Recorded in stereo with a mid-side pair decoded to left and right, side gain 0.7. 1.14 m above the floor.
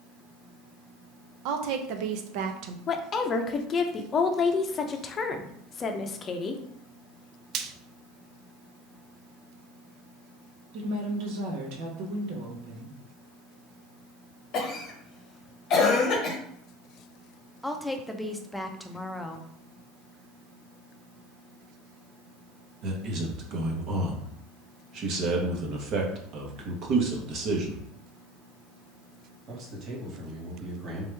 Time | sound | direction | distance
1.4 | a woman speaking | 65° right | 0.7 m
2.9 | a woman speaking | 35° left | 0.6 m
7.5 | frying | 50° right | 0.5 m
10.7 | a woman speaking | 70° right | 1.3 m
14.5 | a cough | 50° left | 0.8 m
17.6 | a woman speaking | 5° left | 0.7 m
22.8 | a man speaking | 50° right | 1.2 m
29.5 | a man speaking | 45° right | 1.8 m